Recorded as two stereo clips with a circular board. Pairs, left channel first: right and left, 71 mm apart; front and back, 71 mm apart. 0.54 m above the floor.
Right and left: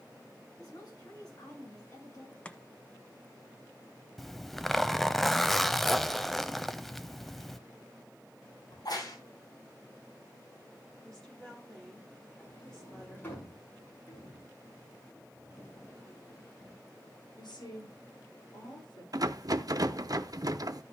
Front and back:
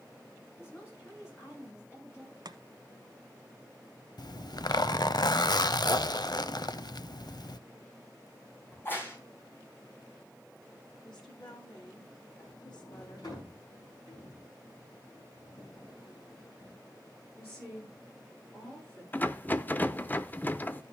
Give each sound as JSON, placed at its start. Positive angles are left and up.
{"t": 0.6, "sound": "a woman speaking", "azimuth_deg": -55, "distance_m": 6.5}
{"t": 2.5, "sound": "chopping", "azimuth_deg": -165, "distance_m": 0.9}
{"t": 4.2, "sound": "a zipper", "azimuth_deg": 0, "distance_m": 0.5}
{"t": 8.7, "sound": "a crack", "azimuth_deg": -60, "distance_m": 4.0}
{"t": 11.0, "sound": "a woman speaking", "azimuth_deg": -15, "distance_m": 4.5}
{"t": 12.4, "sound": "a sliding door", "azimuth_deg": -30, "distance_m": 6.0}
{"t": 17.4, "sound": "a woman speaking", "azimuth_deg": -70, "distance_m": 7.5}
{"t": 19.1, "sound": "a rattle", "azimuth_deg": 65, "distance_m": 0.6}